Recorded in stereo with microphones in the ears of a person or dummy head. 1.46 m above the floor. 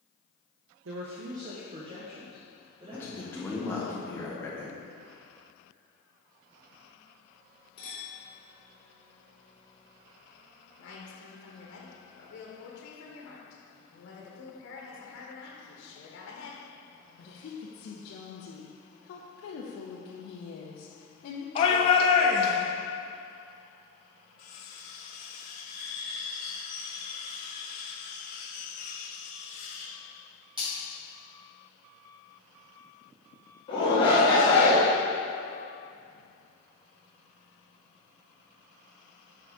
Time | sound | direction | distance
0.8 | a woman speaking | 65° right (ahead or behind) | 0.5 m
2.9 | a man speaking | 10° left (ahead or behind) | 1.2 m
7.8 | a clink | 30° left (ahead or behind) | 2.5 m
10.8 | a woman speaking | 65° left (ahead or behind) | 1.3 m
17.2 | a woman speaking | 55° left (ahead or behind) | 0.7 m
21.6 | a shout | 30° left (ahead or behind) | 0.7 m
24.4 | cutlery clinking | 45° left (ahead or behind) | 1.0 m
30.6 | a splash | 25° right (ahead or behind) | 2.5 m
33.7 | a shout | 30° left (ahead or behind) | 1.6 m